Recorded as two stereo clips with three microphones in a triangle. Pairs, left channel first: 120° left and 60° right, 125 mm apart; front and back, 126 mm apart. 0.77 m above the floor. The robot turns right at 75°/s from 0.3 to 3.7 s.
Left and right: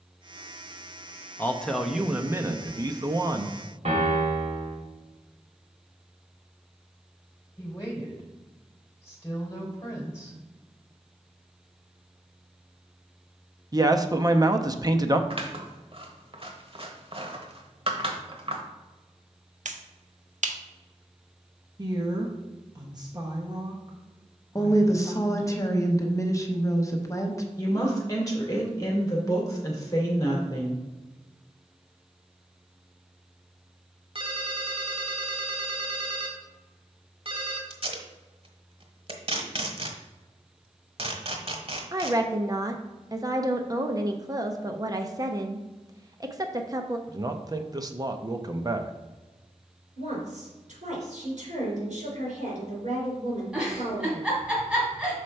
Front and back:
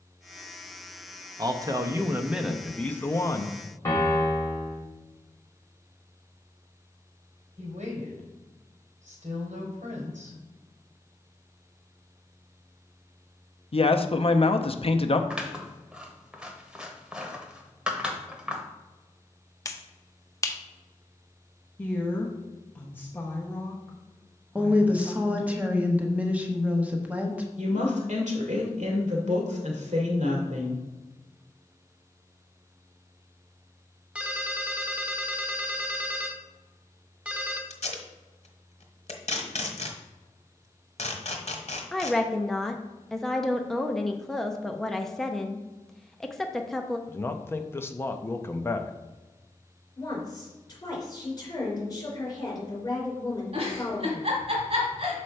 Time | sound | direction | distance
1.4 | a man speaking | straight behind | 0.6 m
3.9 | a piano | 65° right | 2.5 m
7.6 | a woman speaking | 175° right | 3 m
13.7 | a man speaking | 10° right | 0.6 m
15.3 | scissors | 100° right | 1.0 m
19.6 | a finger snap | 65° right | 0.7 m
21.8 | a woman speaking | 60° right | 0.9 m
24.6 | a woman speaking | 120° left | 0.9 m
27.6 | a woman speaking | straight behind | 2 m
34.1 | a ringtone | 100° right | 1.1 m
37.7 | tape being pulled | 25° right | 1.1 m
41.9 | a woman speaking | 85° right | 0.6 m
47.1 | a man speaking | 55° right | 0.6 m
50.0 | a woman speaking | 60° right | 3.5 m
53.5 | a giggle | 140° right | 2 m